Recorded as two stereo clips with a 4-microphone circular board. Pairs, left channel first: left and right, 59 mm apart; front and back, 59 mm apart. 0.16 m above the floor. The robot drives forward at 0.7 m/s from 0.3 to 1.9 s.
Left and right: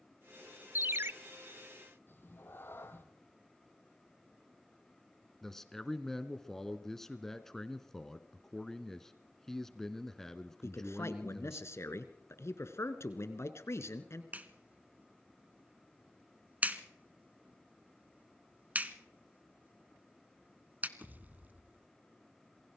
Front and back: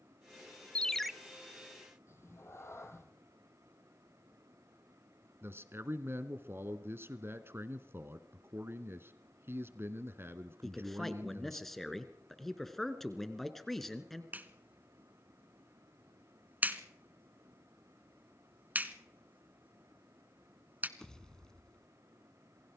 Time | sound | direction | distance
0.8 | a ringtone | 55° right | 0.6 m
2.1 | a cat meowing | 40° left | 2.5 m
5.4 | a man speaking | 170° left | 1.5 m
10.6 | a man speaking | 85° left | 2.0 m
14.3 | a clap | 135° right | 1.2 m
21.0 | a pop | 65° right | 1.0 m